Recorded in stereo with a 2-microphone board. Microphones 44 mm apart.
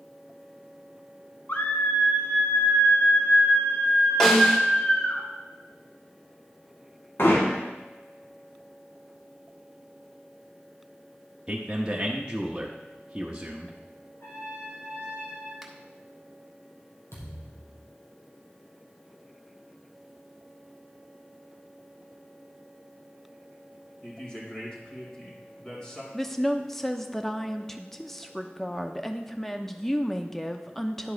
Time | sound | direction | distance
1.5 | a scream | 50° left (ahead or behind) | 1.0 m
4.2 | a snare drum | 10° left (ahead or behind) | 2 m
7.2 | hammering | 60° left (ahead or behind) | 2 m
11.5 | a man speaking | 20° right (ahead or behind) | 0.8 m
14.2 | a trumpet | 75° left (ahead or behind) | 5 m
15.6 | a finger snap | 5° right (ahead or behind) | 1.1 m
17.1 | a thud | 85° left | 3.5 m
24.0 | a woman speaking | 20° left (ahead or behind) | 3 m
26.1 | a woman speaking | 10° left (ahead or behind) | 0.6 m